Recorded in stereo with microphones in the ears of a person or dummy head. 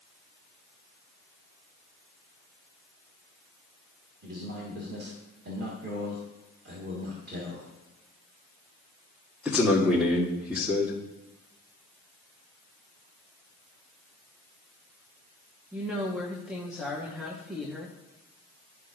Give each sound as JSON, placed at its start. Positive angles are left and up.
{"t": 4.2, "sound": "a man speaking", "side_deg": -65, "distance_m": 1.7}
{"t": 9.4, "sound": "a man speaking", "side_deg": 0, "distance_m": 1.5}
{"t": 15.7, "sound": "a woman speaking", "side_deg": -5, "distance_m": 0.8}